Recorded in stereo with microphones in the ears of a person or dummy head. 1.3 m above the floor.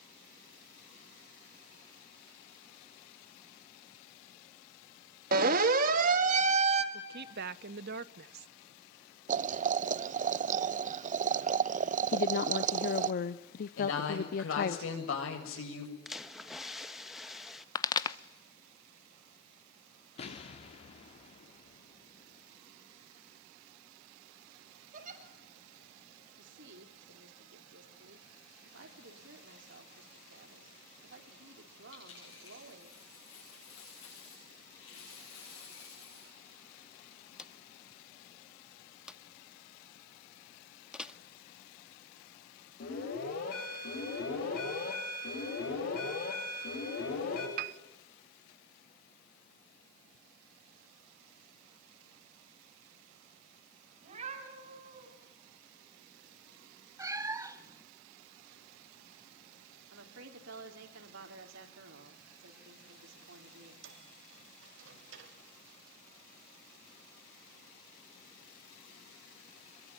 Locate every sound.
5.3 s a siren: 55° right (ahead or behind), 2.5 m; by 6.8 s 35° right (ahead or behind), 2.5 m
6.9 s a woman speaking: 50° right (ahead or behind), 0.9 m
9.3 s boiling: 40° right (ahead or behind), 0.6 m
12.1 s a woman speaking: 45° left (ahead or behind), 0.8 m
13.8 s a man speaking: 85° left, 7 m
16.1 s a splash: centre (ahead or behind), 1.6 m
17.8 s a pop: 20° left (ahead or behind), 0.8 m
20.2 s an explosion: 35° left (ahead or behind), 2.5 m
24.9 s a giggle: 50° right (ahead or behind), 6 m
26.4 s a woman speaking: 70° right (ahead or behind), 3.5 m
31.9 s a dropped coin: 80° left, 8.5 m
37.4 s a drawer: 5° right (ahead or behind), 1.4 m
42.8 s an alarm: 65° left (ahead or behind), 9 m
47.6 s a piano: 55° right (ahead or behind), 0.6 m
54.0 s a cat meowing: 45° right (ahead or behind), 4.5 m
57.0 s a cat meowing: 20° right (ahead or behind), 1.2 m
59.9 s a woman speaking: 70° right (ahead or behind), 4 m
63.8 s a microwave: 75° right (ahead or behind), 4 m